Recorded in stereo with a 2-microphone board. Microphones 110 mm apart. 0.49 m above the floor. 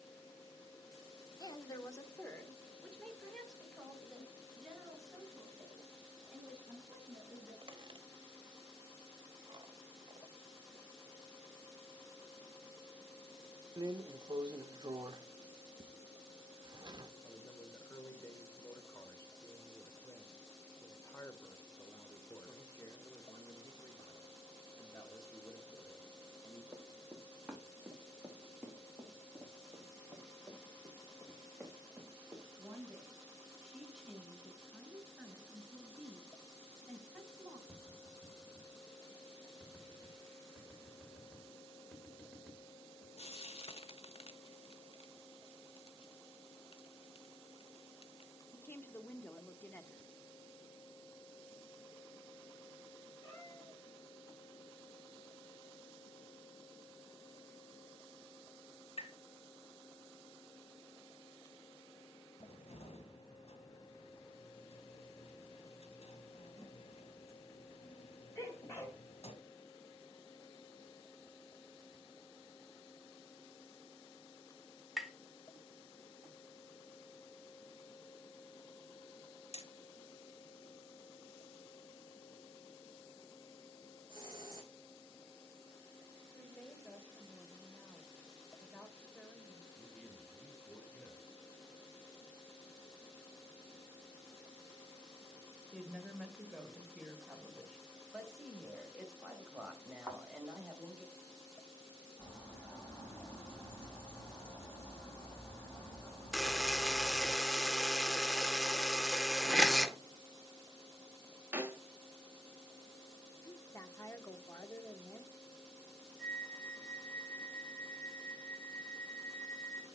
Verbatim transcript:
And there was a third, which may perhaps be called the general social phase, in which unfortunately the opening and closing the door. I remember in the early days of motor cars, seeing the twin with tire bursts, a loud report. Here, there was one with three miles, and that was the would have killed it. One day, she changed the tiny turner into a bee and touched them off. He came to the window and looked in at her. He had never met the ghost of Peter Pavlovich. But see here, it's five o'clock now, and I have Lincoln. Does satire go farther than this?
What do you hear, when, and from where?
1.4 s a woman speaking: 35° left (ahead or behind), 1.0 m; by 7.5 s 10° right (ahead or behind), 5 m
7.6 s a squeak: 50° right (ahead or behind), 1.1 m
13.8 s a drawer: 40° right (ahead or behind), 0.5 m
17.2 s a man speaking: 30° left (ahead or behind), 1.2 m
22.5 s a man speaking: 30° left (ahead or behind), 1.3 m
26.7 s running footsteps: 15° right (ahead or behind), 1.9 m; by 32.5 s centre (ahead or behind), 4.5 m
32.6 s a woman speaking: 5° left (ahead or behind), 3.5 m
37.7 s tapping: centre (ahead or behind), 1.9 m
43.2 s frying: 65° left (ahead or behind), 0.7 m
48.5 s a woman speaking: 20° left (ahead or behind), 0.7 m
53.2 s a cat meowing: 30° left (ahead or behind), 2 m
59.0 s tapping: 85° left, 2.5 m
62.4 s a cupboard door: 75° left (ahead or behind), 1.8 m
68.3 s a sneeze: 30° left (ahead or behind), 1.9 m
75.0 s tapping: 5° right (ahead or behind), 0.9 m
79.5 s hammering: 75° left (ahead or behind), 1.2 m
84.1 s a hiss: 35° right (ahead or behind), 5 m
86.3 s a woman speaking: 10° left (ahead or behind), 1.6 m
89.8 s a man speaking: 5° left (ahead or behind), 2 m
95.7 s a woman speaking: centre (ahead or behind), 1.9 m
98.1 s a woman speaking: 5° right (ahead or behind), 2.5 m
100.1 s a thud: 5° left (ahead or behind), 5 m
102.2 s a bird: 20° left (ahead or behind), 3 m
106.3 s a buzzer: centre (ahead or behind), 0.8 m
111.5 s a snare drum: 20° right (ahead or behind), 1.0 m
113.4 s a woman speaking: 25° left (ahead or behind), 0.7 m
116.2 s a flute: centre (ahead or behind), 5 m